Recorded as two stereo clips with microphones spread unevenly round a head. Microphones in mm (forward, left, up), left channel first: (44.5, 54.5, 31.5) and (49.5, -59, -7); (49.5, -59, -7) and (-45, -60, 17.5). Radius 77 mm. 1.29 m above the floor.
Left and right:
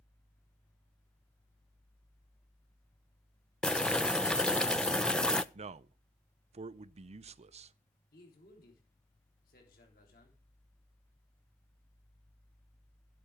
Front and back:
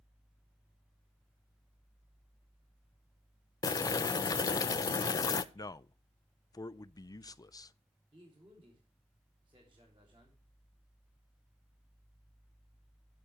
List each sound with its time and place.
3.6 s boiling: 5° right, 0.5 m
5.5 s a man speaking: 55° right, 0.5 m
8.1 s a man speaking: 120° left, 3.5 m